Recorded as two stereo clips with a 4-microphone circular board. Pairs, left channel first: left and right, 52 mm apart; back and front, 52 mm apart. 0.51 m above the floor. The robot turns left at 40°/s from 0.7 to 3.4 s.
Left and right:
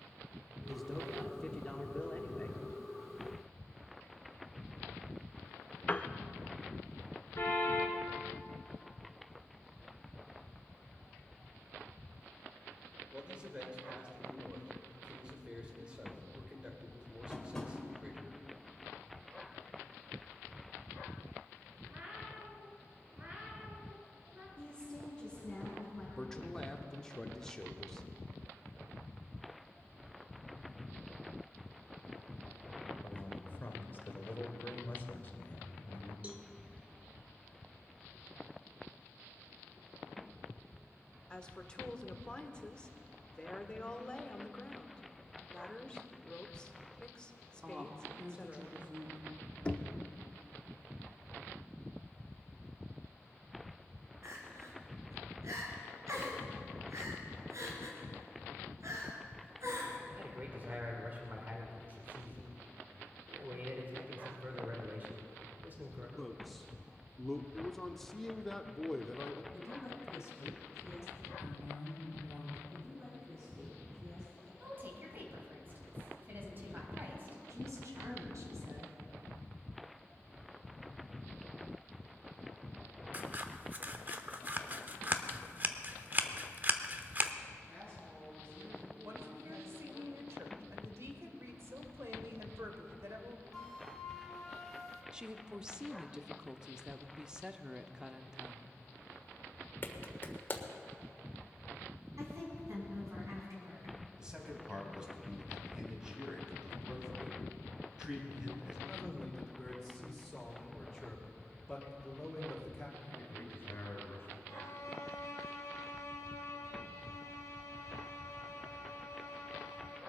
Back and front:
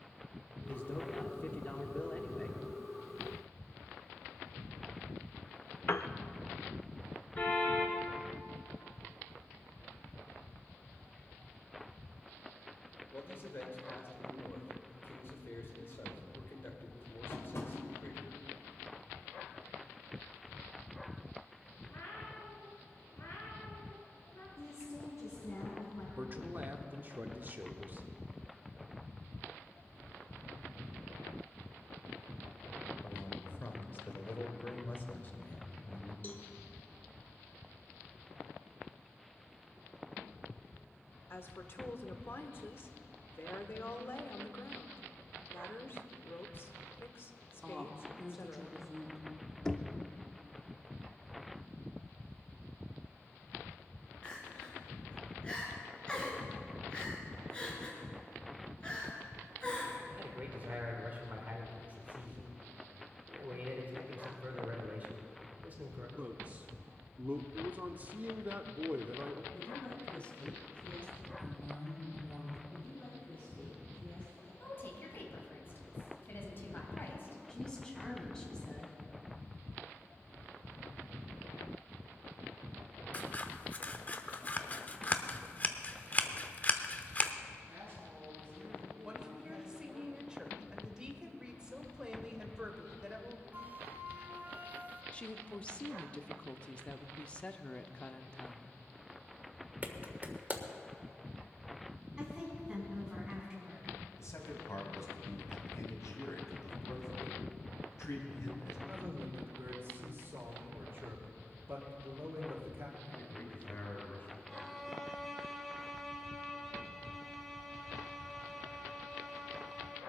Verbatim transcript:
It's dope on a fifty dollar bill anyway. While these events past in New York, King's affairs in the South were conducted with more success and greater freedom. Bertram laughed and shrugged his shoulders. Along in front stood a little gray mustache man. As for tools and appliances, there they all lay on the ground. Ladders, ropes, picks, spades, et cetera. Close. Look, it was on seeing that boy that I... Would you like this week? Yes. Would you like this week? Yes. I'll take your paper, for instance. If it isn't too high priced. She's charming, she said. One can hear the singing in church, and the deacon reads so plainly and verbally that it will... She had foreseen the difficulties that would beset her at Carentan. I think them over afterward. The second part was the panegyric of Berkeley, treating him as rather than the birds cease song or chirp, but the low end of the captain agreed to narrow worship.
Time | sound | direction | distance
0.7 | a man speaking | 170° right | 1.0 m
5.9 | a piano | 150° left | 0.6 m
7.4 | a car horn | 130° left | 3.5 m
13.1 | a man speaking | 155° right | 2.5 m
17.3 | tapping | 170° left | 2.5 m
21.9 | a cat meowing | 150° right | 3.5 m
24.6 | a woman speaking | 165° left | 4.5 m
26.2 | a man speaking | 20° left | 1.2 m
33.0 | a man speaking | 140° left | 1.9 m
36.2 | a cowbell | 140° right | 1.3 m
41.3 | a woman speaking | 160° left | 1.1 m
47.6 | a woman speaking | 75° right | 1.1 m
49.6 | knocking | 120° left | 0.7 m
54.2 | crying | 110° right | 3.5 m
60.1 | a man speaking | 45° right | 2.0 m
66.2 | a man speaking | 5° left | 0.7 m
67.5 | a man speaking | 10° left | 0.9 m
69.5 | a woman speaking | 115° left | 3.5 m
71.4 | a woman speaking | 160° right | 7.5 m
72.7 | a woman speaking | 120° right | 5 m
74.6 | a woman speaking | 135° right | 3 m
77.5 | a woman speaking | 105° right | 3.5 m
83.1 | scissors | 130° right | 0.8 m
87.7 | a woman speaking | 45° right | 7 m
89.0 | a woman speaking | 75° right | 1.8 m
93.5 | a flute | 15° left | 1.1 m
95.1 | a woman speaking | 145° right | 0.7 m
99.8 | a clap | 45° left | 1.3 m
102.2 | a woman speaking | 75° right | 5 m
104.2 | a man speaking | 165° right | 3 m
108.9 | a man speaking | straight ahead | 2.0 m
113.0 | a man speaking | 125° left | 3.5 m
114.5 | a violin | 95° left | 2.0 m